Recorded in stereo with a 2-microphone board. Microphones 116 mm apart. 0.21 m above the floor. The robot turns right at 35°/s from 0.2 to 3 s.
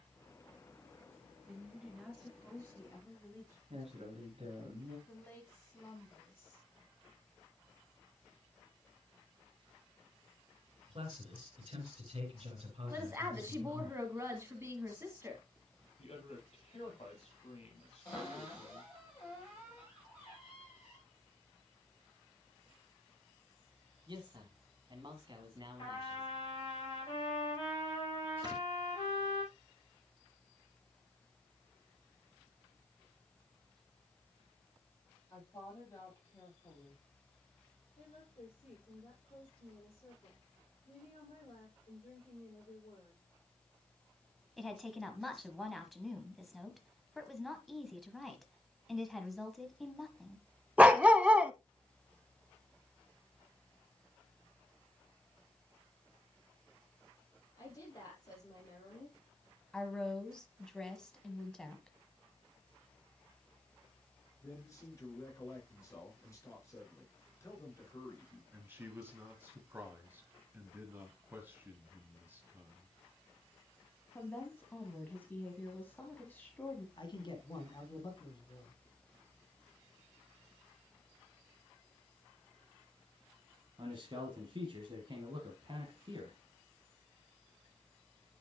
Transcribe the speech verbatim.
Indeed, not supposedly ever really That's what I've been done. the late slumbers. Placidus attempts to take Jotapata. Let us add that she bore her a grudge for being her sister. You utter a terrified scream and stumble away. Yes, son. And Moscow is now in ashes. I thought it out carefully. They left their seats and got close to me in a circle, leaning on my lap and drinking in every word. It had taken up much of one afternoon, this note, for it was not easy to write, and it had resulted in nothing. I did that, says my memory. I rose, dressed, and went out. Then seemed to recollect himself and stopped suddenly. Tell them to hurry. And she was not surprised and did not question him this time. From thence onward, his behavior was somewhat extraordinary. I can get one out of the butler's bill. On his skeleton features, there came a look of panic fear.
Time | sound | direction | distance
1.5 | a woman speaking | 25° right | 3.5 m
3.7 | a man speaking | 60° right (ahead or behind) | 3 m
5.1 | a woman speaking | 20° left (ahead or behind) | 1.2 m
10.9 | a man speaking | 50° right (ahead or behind) | 3 m
12.9 | a woman speaking | 20° right (ahead or behind) | 1.9 m
16.0 | a man speaking | 60° left (ahead or behind) | 5.5 m
18.1 | a cupboard door | 35° left (ahead or behind) | 6.5 m
24.1 | a man speaking | 40° right (ahead or behind) | 1.8 m
25.8 | a trumpet | 40° left (ahead or behind) | 5 m
28.4 | snoring | 40° right (ahead or behind) | 2.5 m
35.3 | a woman speaking | 25° left (ahead or behind) | 6 m
38.0 | a woman speaking | 50° left (ahead or behind) | 6 m
44.6 | a woman speaking | centre (ahead or behind) | 1.1 m
50.8 | a dog barking | 15° right (ahead or behind) | 0.5 m
57.6 | a woman speaking | 30° left (ahead or behind) | 4.5 m
59.7 | a woman speaking | 5° left (ahead or behind) | 1.4 m
64.4 | a man speaking | 25° left (ahead or behind) | 3.5 m
68.5 | a man speaking | 20° right (ahead or behind) | 1.0 m
74.2 | a woman speaking | 15° left (ahead or behind) | 1.3 m
77.0 | a man speaking | 40° left (ahead or behind) | 2.0 m
83.8 | a man speaking | 45° right (ahead or behind) | 1.4 m